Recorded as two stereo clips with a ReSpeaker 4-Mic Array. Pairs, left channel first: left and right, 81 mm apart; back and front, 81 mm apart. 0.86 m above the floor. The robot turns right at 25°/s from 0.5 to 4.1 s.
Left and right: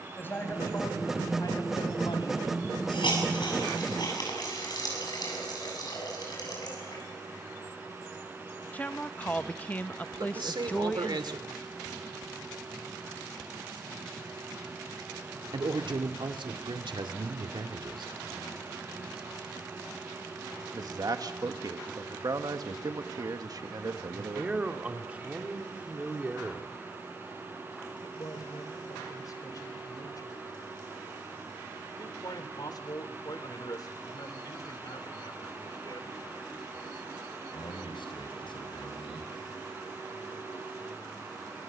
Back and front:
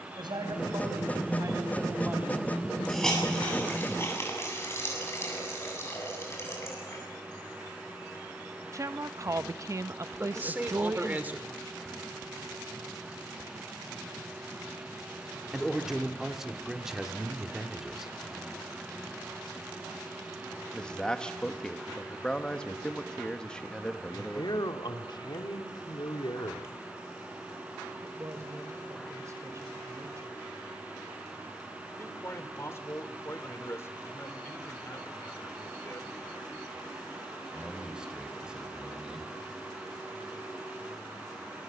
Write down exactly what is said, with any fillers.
Er zijn bepaalde dingen voor mij niet heel belangrijk. Shamrock Hall became a place of joy and... And overjoyed Council French has many advantages. Missus Ash spoke to but her brown eyes were dim with tears as she ended her little... Air of uncanny familiarity. It's quite impossible and quite uninteresting.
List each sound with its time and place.
0.2 s a man speaking: 25° left, 4.5 m; by 2.5 s 75° left, 4.5 m
2.9 s a hiss: 90° left, 8 m; by 7.0 s 120° left, 8 m
8.7 s a woman speaking: 25° left, 0.6 m
10.2 s a man speaking: 70° right, 2.5 m
15.5 s a man speaking: 85° right, 2 m
20.7 s a man speaking: 105° right, 1.5 m
24.1 s a man speaking: 165° right, 2.5 m
28.0 s a man speaking: 50° left, 3.5 m
32.0 s a man speaking: 125° left, 2 m
37.5 s a man speaking: 80° left, 4.5 m